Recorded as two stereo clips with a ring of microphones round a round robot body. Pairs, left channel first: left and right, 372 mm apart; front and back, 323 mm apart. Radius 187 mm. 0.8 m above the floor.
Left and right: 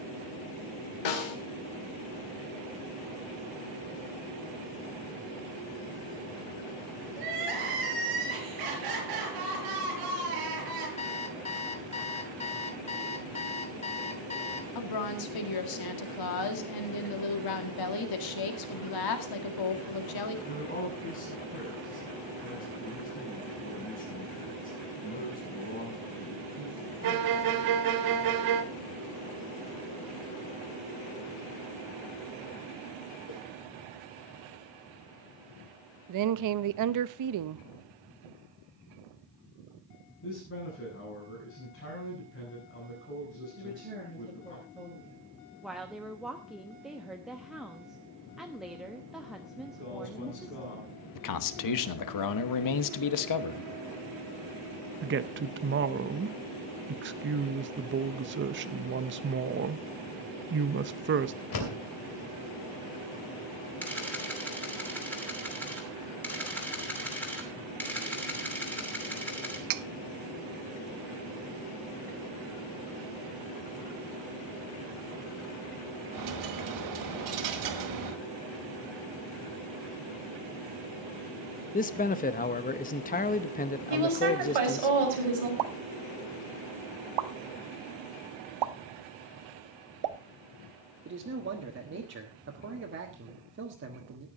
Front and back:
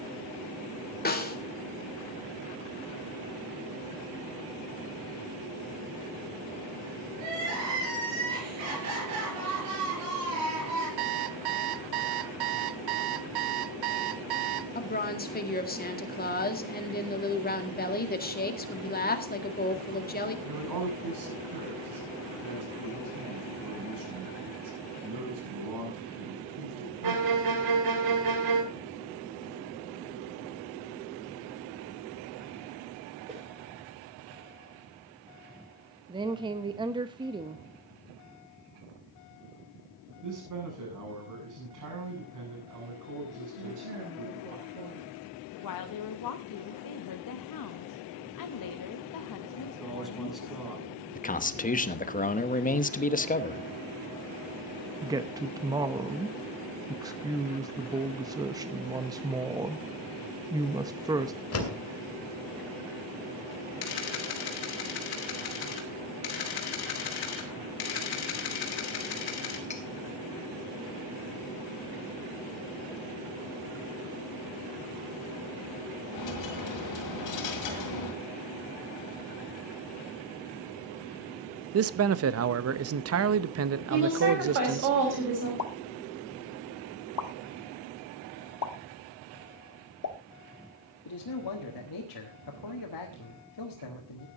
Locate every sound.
1.1 s a snare drum: 65° left, 2 m
7.2 s crying: 125° right, 7 m
11.0 s an alarm clock: 165° left, 0.9 m
14.8 s a woman speaking: 60° left, 2 m
20.4 s a man speaking: 160° left, 7 m
27.0 s a violin: 135° right, 1.7 m
33.3 s footsteps: 110° left, 8 m
36.1 s a woman speaking: 105° right, 0.5 m
40.2 s a man speaking: 150° left, 6.5 m
43.6 s a woman speaking: 160° right, 9 m
45.6 s a woman speaking: straight ahead, 0.9 m
49.6 s a man speaking: 90° left, 6.5 m
51.1 s a man speaking: 65° left, 1.1 m
55.0 s a woman speaking: 110° right, 0.7 m
61.5 s a door slam: 45° left, 2.5 m
63.8 s a camera shutter: 5° left, 2.5 m
69.7 s cutlery clinking: 75° right, 0.7 m
76.1 s a dropped coin: 45° right, 2.0 m
81.7 s a man speaking: 155° left, 0.7 m
83.9 s a woman speaking: 120° right, 5 m
85.6 s a pop: 55° right, 0.8 m
91.0 s a man speaking: 30° right, 1.6 m